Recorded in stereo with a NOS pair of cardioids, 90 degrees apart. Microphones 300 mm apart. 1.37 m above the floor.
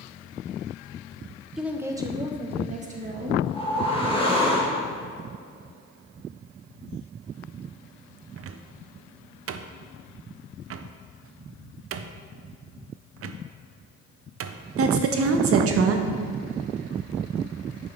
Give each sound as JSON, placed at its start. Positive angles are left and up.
{"t": 1.6, "sound": "a woman speaking", "azimuth_deg": 0, "distance_m": 1.0}
{"t": 3.4, "sound": "a whoosh", "azimuth_deg": 20, "distance_m": 1.9}
{"t": 8.4, "sound": "a cupboard door", "azimuth_deg": -50, "distance_m": 0.6}
{"t": 14.8, "sound": "a woman speaking", "azimuth_deg": -50, "distance_m": 1.1}